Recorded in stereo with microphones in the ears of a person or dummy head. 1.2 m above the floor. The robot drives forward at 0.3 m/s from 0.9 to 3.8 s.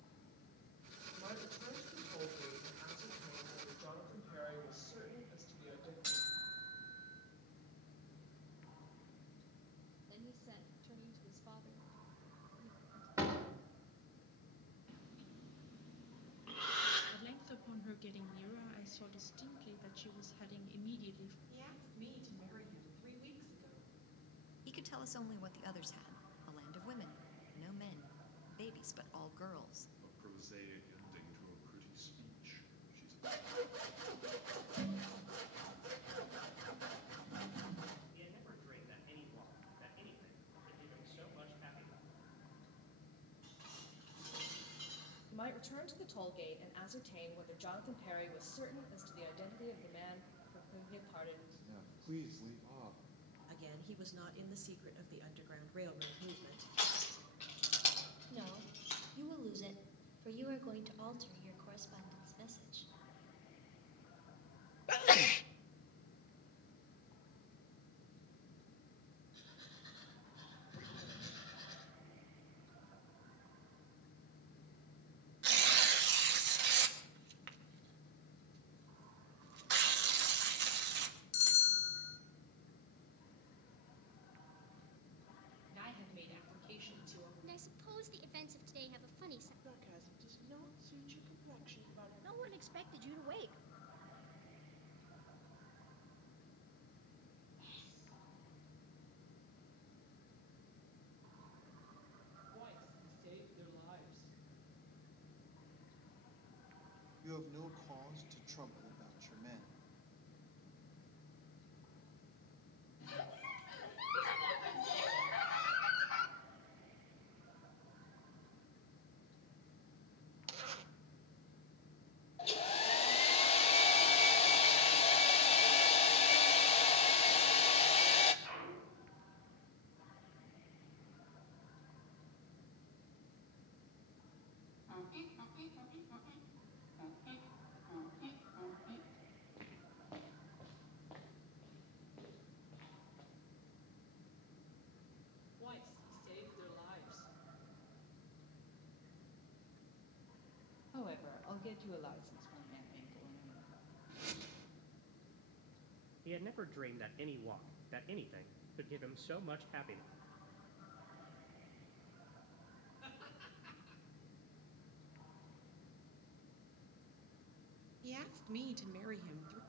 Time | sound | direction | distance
1.1 | a woman speaking | 25° right (ahead or behind) | 5 m
6.0 | a buzzer | 40° right (ahead or behind) | 6.5 m
10.1 | a woman speaking | 20° right (ahead or behind) | 1.6 m
13.2 | a door slam | 20° right (ahead or behind) | 3.5 m
14.9 | breathing | 5° left (ahead or behind) | 5.5 m
17.1 | a woman speaking | 60° left (ahead or behind) | 1.2 m
21.5 | a woman speaking | 60° right (ahead or behind) | 5 m
24.7 | a woman speaking | 80° left | 0.8 m
30.0 | a man speaking | 60° right (ahead or behind) | 2.5 m
33.2 | scissors | 75° right (ahead or behind) | 2 m
38.1 | a man speaking | 20° right (ahead or behind) | 4.5 m
43.4 | dishes clattering | 55° right (ahead or behind) | 6 m
45.3 | a woman speaking | 30° left (ahead or behind) | 1.9 m
51.5 | a man speaking | 25° right (ahead or behind) | 1.0 m
53.5 | a woman speaking | 70° right (ahead or behind) | 1.4 m
56.0 | crushing | 40° left (ahead or behind) | 3 m
58.3 | a woman speaking | 50° right (ahead or behind) | 3 m
64.9 | a sneeze | 45° left (ahead or behind) | 0.6 m
69.3 | breathing | 25° right (ahead or behind) | 7 m
70.7 | an explosion | 40° left (ahead or behind) | 0.9 m
75.4 | tearing paper | 65° right (ahead or behind) | 1.2 m
81.3 | a bell | 80° left | 2.5 m
85.7 | a woman speaking | 50° right (ahead or behind) | 4 m
87.4 | a woman speaking | 55° right (ahead or behind) | 0.8 m
89.6 | a woman speaking | 80° right | 3 m
92.2 | a man speaking | 55° right (ahead or behind) | 0.5 m
97.6 | whispering | 5° right (ahead or behind) | 7 m
102.5 | a woman speaking | 60° right (ahead or behind) | 2.5 m
107.2 | a man speaking | 20° right (ahead or behind) | 1.7 m
113.0 | a giggle | 80° left | 1.2 m
120.5 | a zipper | 35° right (ahead or behind) | 0.7 m
122.4 | a hair dryer | 30° left (ahead or behind) | 0.7 m
128.4 | a clunk | 5° right (ahead or behind) | 8.5 m
134.9 | a squeak | 10° left (ahead or behind) | 4 m
139.6 | footsteps | 25° right (ahead or behind) | 3 m
145.6 | a woman speaking | 70° left (ahead or behind) | 4 m
150.9 | a woman speaking | 25° left (ahead or behind) | 1.9 m
154.1 | a whoosh | 55° right (ahead or behind) | 3 m
156.2 | a man speaking | 60° right (ahead or behind) | 0.6 m
163.0 | laughter | centre (ahead or behind) | 6 m
168.0 | a woman speaking | 55° right (ahead or behind) | 1.2 m